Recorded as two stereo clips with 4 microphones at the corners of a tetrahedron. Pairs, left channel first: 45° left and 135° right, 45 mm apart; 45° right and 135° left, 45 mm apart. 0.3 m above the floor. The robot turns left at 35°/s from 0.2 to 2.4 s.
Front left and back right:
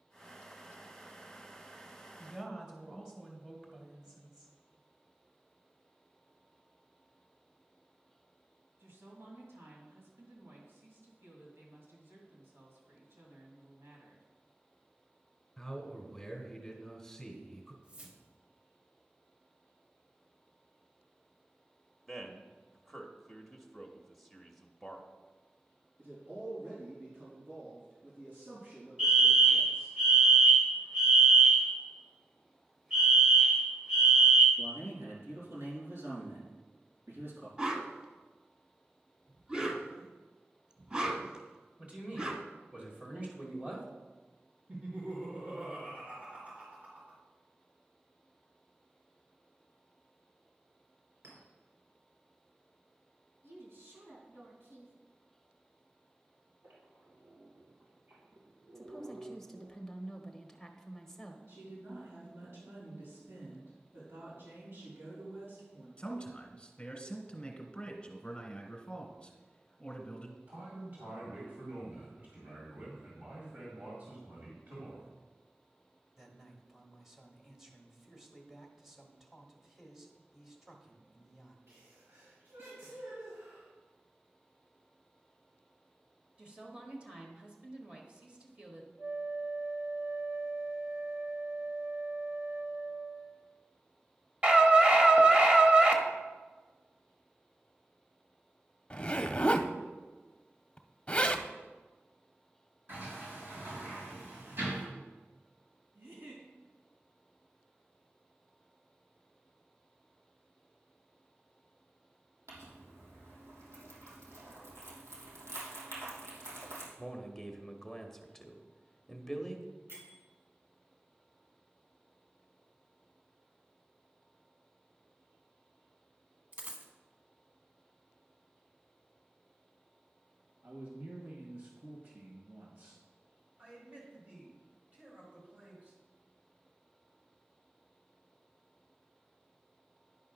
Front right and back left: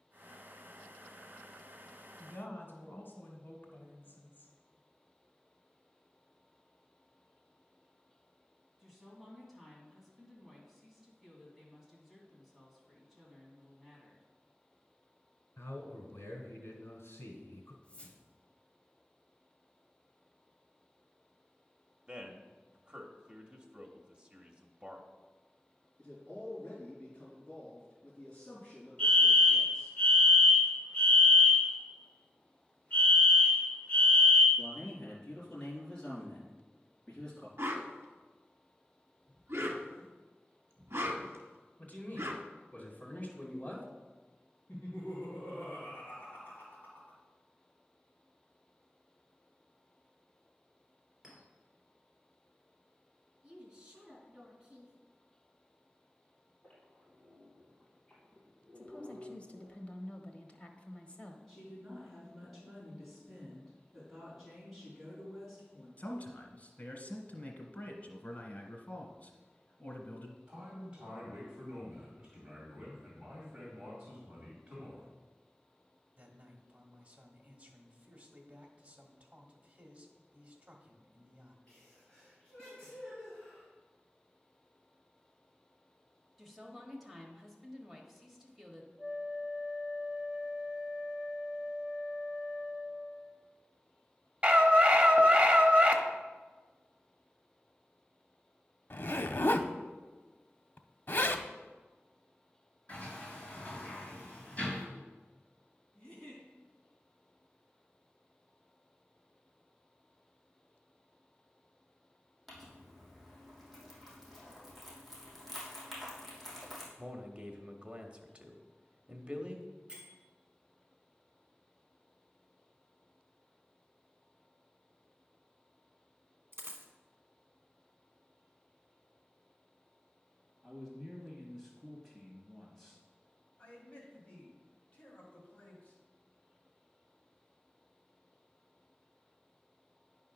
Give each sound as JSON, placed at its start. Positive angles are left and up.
{"t": 2.2, "sound": "a woman speaking", "azimuth_deg": -50, "distance_m": 2.0}
{"t": 8.8, "sound": "a woman speaking", "azimuth_deg": -135, "distance_m": 2.0}
{"t": 15.6, "sound": "a man speaking", "azimuth_deg": -45, "distance_m": 2.5}
{"t": 17.8, "sound": "a whoosh", "azimuth_deg": -85, "distance_m": 1.1}
{"t": 22.1, "sound": "a man speaking", "azimuth_deg": 125, "distance_m": 0.9}
{"t": 26.0, "sound": "a man speaking", "azimuth_deg": -120, "distance_m": 3.5}
{"t": 29.0, "sound": "a fire alarm", "azimuth_deg": -65, "distance_m": 2.0}
{"t": 34.6, "sound": "a man speaking", "azimuth_deg": -120, "distance_m": 3.5}
{"t": 37.6, "sound": "a whoosh", "azimuth_deg": 155, "distance_m": 1.1}
{"t": 41.8, "sound": "a man speaking", "azimuth_deg": -85, "distance_m": 2.0}
{"t": 44.7, "sound": "laughter", "azimuth_deg": -95, "distance_m": 2.0}
{"t": 51.2, "sound": "a clink", "azimuth_deg": -140, "distance_m": 3.5}
{"t": 53.4, "sound": "a woman speaking", "azimuth_deg": -155, "distance_m": 3.5}
{"t": 56.6, "sound": "a squeak", "azimuth_deg": -110, "distance_m": 3.5}
{"t": 58.8, "sound": "a woman speaking", "azimuth_deg": -30, "distance_m": 0.9}
{"t": 61.5, "sound": "a woman speaking", "azimuth_deg": -135, "distance_m": 3.0}
{"t": 66.0, "sound": "a man speaking", "azimuth_deg": -15, "distance_m": 1.3}
{"t": 70.5, "sound": "a man speaking", "azimuth_deg": -150, "distance_m": 2.0}
{"t": 76.2, "sound": "a man speaking", "azimuth_deg": 145, "distance_m": 1.3}
{"t": 81.7, "sound": "a sneeze", "azimuth_deg": -125, "distance_m": 3.5}
{"t": 86.4, "sound": "a woman speaking", "azimuth_deg": -140, "distance_m": 1.4}
{"t": 89.0, "sound": "a flute", "azimuth_deg": -150, "distance_m": 1.5}
{"t": 94.4, "sound": "a scream", "azimuth_deg": 170, "distance_m": 1.1}
{"t": 98.9, "sound": "a zipper", "azimuth_deg": -20, "distance_m": 0.5}
{"t": 102.9, "sound": "a sliding door", "azimuth_deg": -100, "distance_m": 3.5}
{"t": 106.0, "sound": "a giggle", "azimuth_deg": -110, "distance_m": 3.0}
{"t": 112.5, "sound": "crumpling", "azimuth_deg": -135, "distance_m": 3.0}
{"t": 117.0, "sound": "a man speaking", "azimuth_deg": 115, "distance_m": 0.9}
{"t": 119.9, "sound": "a bell", "azimuth_deg": -155, "distance_m": 3.0}
{"t": 126.5, "sound": "a dropped coin", "azimuth_deg": 170, "distance_m": 1.1}
{"t": 130.6, "sound": "a man speaking", "azimuth_deg": -130, "distance_m": 1.3}
{"t": 133.6, "sound": "a man speaking", "azimuth_deg": -90, "distance_m": 2.0}